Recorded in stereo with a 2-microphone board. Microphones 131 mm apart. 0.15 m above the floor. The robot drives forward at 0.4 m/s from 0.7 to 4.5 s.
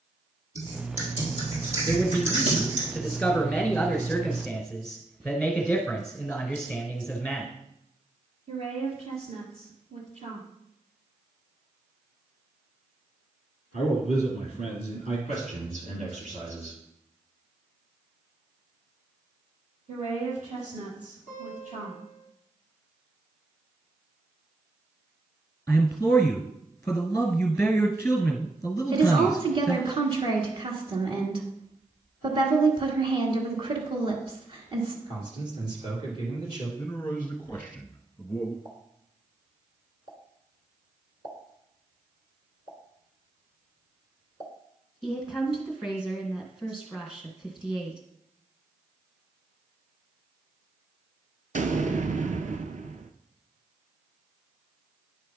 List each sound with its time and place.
0.6 s typing on a keyboard: 65° right (ahead or behind), 3.5 m; by 2.9 s 75° right (ahead or behind), 3.5 m
1.9 s a man speaking: 5° left (ahead or behind), 2 m
8.5 s a woman speaking: 55° right (ahead or behind), 3.5 m
13.7 s a man speaking: 70° right (ahead or behind), 3 m
15.3 s a man speaking: 65° right (ahead or behind), 4 m
19.9 s a woman speaking: 70° right (ahead or behind), 5 m
21.3 s a guitar: 70° right (ahead or behind), 4.5 m
25.7 s a man speaking: 5° left (ahead or behind), 1.3 m
28.9 s a woman speaking: 40° right (ahead or behind), 1.8 m
35.1 s a man speaking: 35° right (ahead or behind), 3 m
36.8 s a man speaking: 15° left (ahead or behind), 1.2 m
38.6 s a pop: 35° right (ahead or behind), 1.3 m
45.0 s a woman speaking: centre (ahead or behind), 2 m
51.5 s an explosion: 70° right (ahead or behind), 0.5 m